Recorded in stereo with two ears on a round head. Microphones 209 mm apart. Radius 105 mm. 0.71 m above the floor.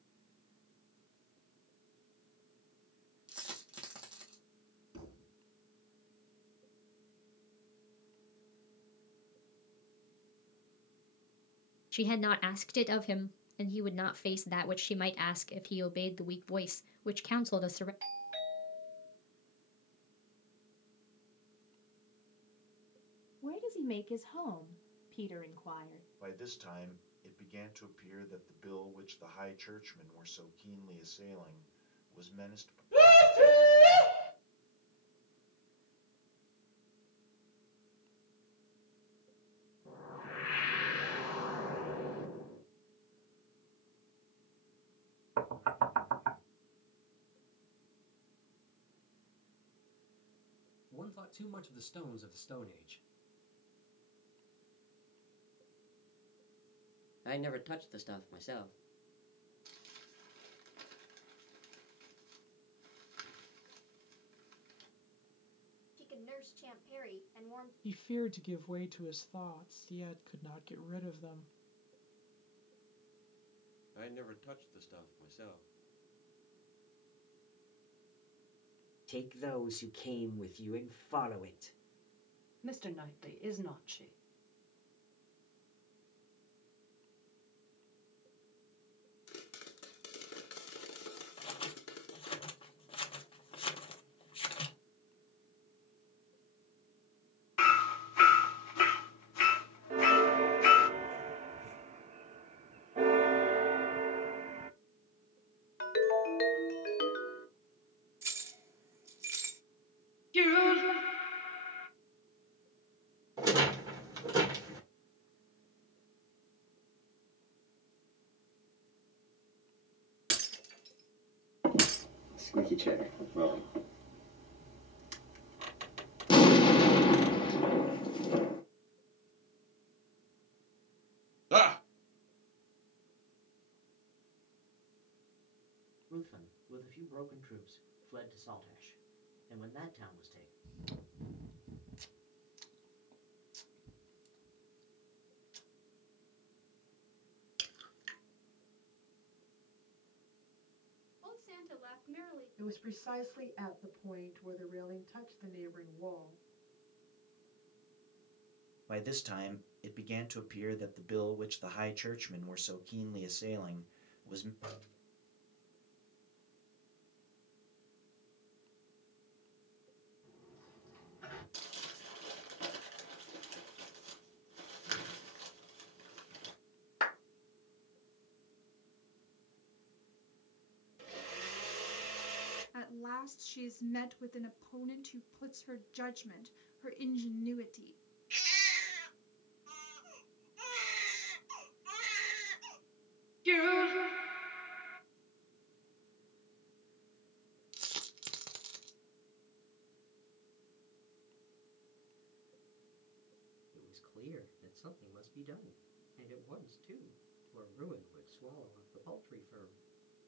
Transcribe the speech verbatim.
She had not asked it of him, and he would not face that which she might ask if he obeyed the weak voice which counselled a surrender. Where does he make his home? Peter inquired. By this time, it began to appear that the bill which the high churchmen were so keenly assailing was menaced by... One thought too much of the stones of the Stone Age. I never touched the stuff myself. He could nurse Champ Perry and warm... He feared to give way to his thoughts, yet could not get rid of them. I never touched the stuff myself. Take those who came with you and follow it. Mister Knightley, is not she? Squeaky chair. Welcome. Ah! Ruthven, with a few broken troops, fled to Saltash, and when that town was taken... Old Santa laughed merrily. It was precisely at the point where the railing touched the neighboring wall. By this time, it began to appear that the bill which the high churchmen were so keenly assailing was... At last she is met with an opponent who puts her judgment, her ingenuity. It was clear that something must be done, and at once too, or ruin would swallow up the poultry firm.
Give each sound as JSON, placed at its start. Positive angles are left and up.
{"t": 3.3, "sound": "a dropped coin", "side_deg": -5, "distance_m": 2.5}
{"t": 4.9, "sound": "a thud", "side_deg": -20, "distance_m": 4.0}
{"t": 11.9, "sound": "a woman speaking", "side_deg": 40, "distance_m": 0.5}
{"t": 18.0, "sound": "a doorbell", "side_deg": -15, "distance_m": 3.5}
{"t": 23.4, "sound": "a woman speaking", "side_deg": 25, "distance_m": 0.6}
{"t": 26.2, "sound": "a man speaking", "side_deg": 0, "distance_m": 3.0}
{"t": 32.9, "sound": "a scream", "side_deg": 40, "distance_m": 2.5}
{"t": 39.9, "sound": "a whoosh", "side_deg": 65, "distance_m": 1.6}
{"t": 45.4, "sound": "knocking", "side_deg": -60, "distance_m": 1.0}
{"t": 50.9, "sound": "a man speaking", "side_deg": 20, "distance_m": 1.6}
{"t": 57.2, "sound": "a man speaking", "side_deg": 40, "distance_m": 0.9}
{"t": 59.6, "sound": "crumpling", "side_deg": -40, "distance_m": 1.3}
{"t": 66.0, "sound": "a woman speaking", "side_deg": 10, "distance_m": 1.9}
{"t": 67.8, "sound": "a woman speaking", "side_deg": 20, "distance_m": 0.6}
{"t": 74.0, "sound": "a man speaking", "side_deg": 40, "distance_m": 1.0}
{"t": 79.1, "sound": "a man speaking", "side_deg": 20, "distance_m": 1.1}
{"t": 82.6, "sound": "a woman speaking", "side_deg": -5, "distance_m": 2.5}
{"t": 89.3, "sound": "a pop", "side_deg": 70, "distance_m": 0.9}
{"t": 91.4, "sound": "scissors", "side_deg": 25, "distance_m": 0.7}
{"t": 97.6, "sound": "hammering", "side_deg": 75, "distance_m": 0.7}
{"t": 99.9, "sound": "a bell", "side_deg": -30, "distance_m": 0.5}
{"t": 105.8, "sound": "a ringtone", "side_deg": 40, "distance_m": 0.9}
{"t": 108.2, "sound": "keys jangling", "side_deg": -10, "distance_m": 0.7}
{"t": 110.3, "sound": "singing", "side_deg": 30, "distance_m": 1.2}
{"t": 113.4, "sound": "a rattle", "side_deg": -15, "distance_m": 2.0}
{"t": 120.3, "sound": "breaking glass", "side_deg": -25, "distance_m": 3.0}
{"t": 121.6, "sound": "a squeak", "side_deg": -30, "distance_m": 3.5}
{"t": 126.3, "sound": "an explosion", "side_deg": 20, "distance_m": 0.6}
{"t": 131.5, "sound": "a shout", "side_deg": -30, "distance_m": 0.5}
{"t": 136.1, "sound": "a man speaking", "side_deg": -30, "distance_m": 2.5}
{"t": 140.6, "sound": "chewing", "side_deg": -40, "distance_m": 0.9}
{"t": 147.6, "sound": "a crack", "side_deg": -55, "distance_m": 1.5}
{"t": 151.2, "sound": "a woman speaking", "side_deg": -35, "distance_m": 3.0}
{"t": 152.6, "sound": "a woman speaking", "side_deg": -45, "distance_m": 3.5}
{"t": 158.9, "sound": "a man speaking", "side_deg": -40, "distance_m": 1.2}
{"t": 164.6, "sound": "a crack", "side_deg": -25, "distance_m": 4.0}
{"t": 170.2, "sound": "a sliding door", "side_deg": 5, "distance_m": 2.5}
{"t": 171.5, "sound": "crumpling", "side_deg": -30, "distance_m": 2.5}
{"t": 177.0, "sound": "a clap", "side_deg": 35, "distance_m": 1.8}
{"t": 181.0, "sound": "a blender", "side_deg": -30, "distance_m": 2.5}
{"t": 182.7, "sound": "a woman speaking", "side_deg": 50, "distance_m": 0.9}
{"t": 188.3, "sound": "a baby crying", "side_deg": -30, "distance_m": 3.0}
{"t": 193.4, "sound": "singing", "side_deg": -5, "distance_m": 2.5}
{"t": 197.7, "sound": "a dropped coin", "side_deg": -20, "distance_m": 0.6}
{"t": 203.7, "sound": "a man speaking", "side_deg": -65, "distance_m": 3.0}